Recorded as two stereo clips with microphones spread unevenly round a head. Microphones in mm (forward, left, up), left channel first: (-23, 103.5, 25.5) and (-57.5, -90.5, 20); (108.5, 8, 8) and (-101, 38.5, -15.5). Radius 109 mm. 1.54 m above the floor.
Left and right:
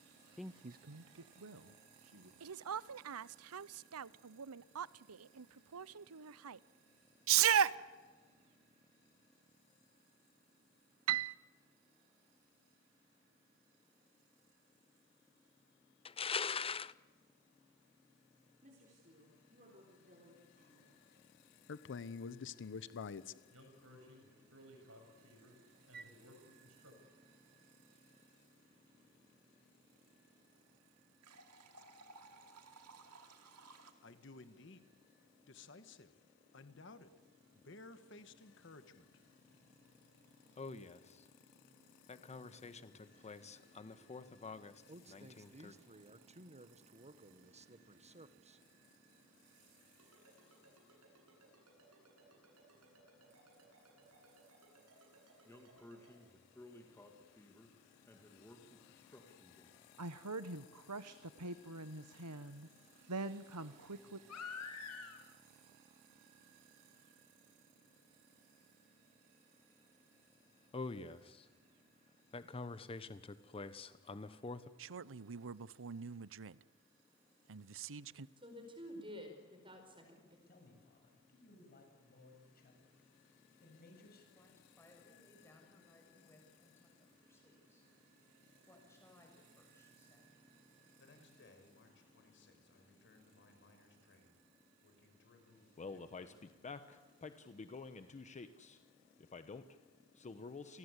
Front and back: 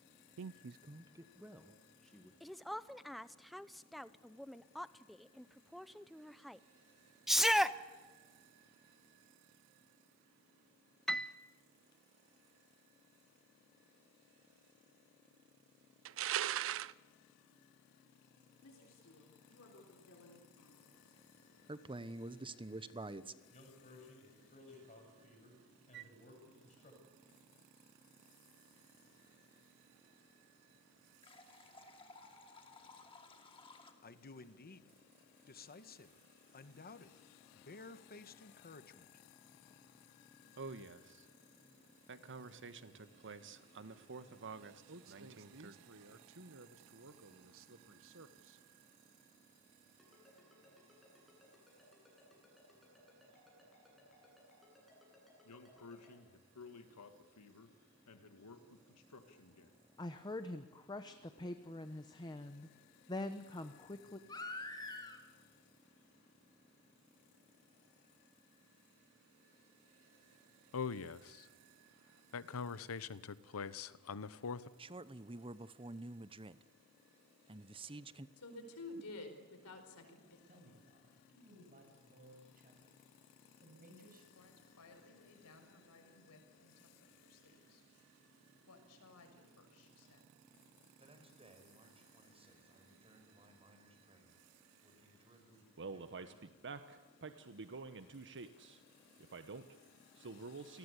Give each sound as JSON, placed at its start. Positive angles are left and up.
{"t": 0.4, "sound": "a man speaking", "azimuth_deg": 165, "distance_m": 0.5}
{"t": 2.4, "sound": "a woman speaking", "azimuth_deg": -100, "distance_m": 0.7}
{"t": 7.3, "sound": "a shout", "azimuth_deg": -95, "distance_m": 0.8}
{"t": 11.1, "sound": "a piano", "azimuth_deg": -95, "distance_m": 0.6}
{"t": 16.1, "sound": "crushing", "azimuth_deg": 145, "distance_m": 0.6}
{"t": 18.6, "sound": "a woman speaking", "azimuth_deg": -45, "distance_m": 5.0}
{"t": 21.7, "sound": "a man speaking", "azimuth_deg": 105, "distance_m": 1.0}
{"t": 23.5, "sound": "a man speaking", "azimuth_deg": -70, "distance_m": 8.0}
{"t": 25.9, "sound": "a flute", "azimuth_deg": -145, "distance_m": 0.9}
{"t": 31.2, "sound": "a running tap", "azimuth_deg": -75, "distance_m": 2.5}
{"t": 34.0, "sound": "a man speaking", "azimuth_deg": 40, "distance_m": 1.6}
{"t": 40.6, "sound": "a man speaking", "azimuth_deg": 135, "distance_m": 1.4}
{"t": 44.9, "sound": "a man speaking", "azimuth_deg": -155, "distance_m": 1.6}
{"t": 50.0, "sound": "a ringtone", "azimuth_deg": -95, "distance_m": 10.0}
{"t": 55.5, "sound": "a man speaking", "azimuth_deg": 0, "distance_m": 2.0}
{"t": 60.0, "sound": "a woman speaking", "azimuth_deg": -80, "distance_m": 0.9}
{"t": 64.3, "sound": "a baby crying", "azimuth_deg": 60, "distance_m": 5.0}
{"t": 70.7, "sound": "a man speaking", "azimuth_deg": 15, "distance_m": 1.1}
{"t": 74.8, "sound": "a man speaking", "azimuth_deg": -120, "distance_m": 0.7}
{"t": 78.4, "sound": "a woman speaking", "azimuth_deg": -30, "distance_m": 4.5}
{"t": 80.5, "sound": "a man speaking", "azimuth_deg": 120, "distance_m": 8.0}
{"t": 84.3, "sound": "a woman speaking", "azimuth_deg": 0, "distance_m": 6.5}
{"t": 91.0, "sound": "a man speaking", "azimuth_deg": 105, "distance_m": 6.0}
{"t": 95.8, "sound": "a man speaking", "azimuth_deg": 135, "distance_m": 1.1}